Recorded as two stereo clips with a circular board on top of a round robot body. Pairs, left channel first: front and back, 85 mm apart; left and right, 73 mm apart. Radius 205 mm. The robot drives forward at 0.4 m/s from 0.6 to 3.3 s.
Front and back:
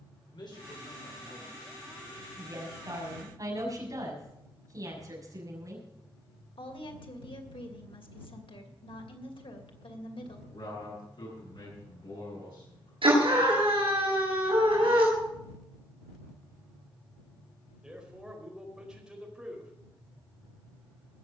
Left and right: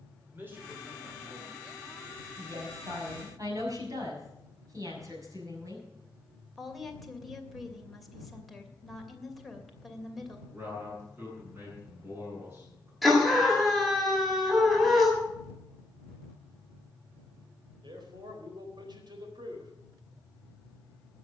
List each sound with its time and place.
0.3 s a man speaking: 30° right, 3.5 m; by 1.7 s 35° right, 3 m
2.4 s a woman speaking: 130° right, 6 m
6.6 s a woman speaking: straight ahead, 2.5 m
10.5 s a man speaking: 20° right, 8 m
13.0 s a scream: straight behind, 6.5 m
17.8 s a man speaking: 100° right, 4.5 m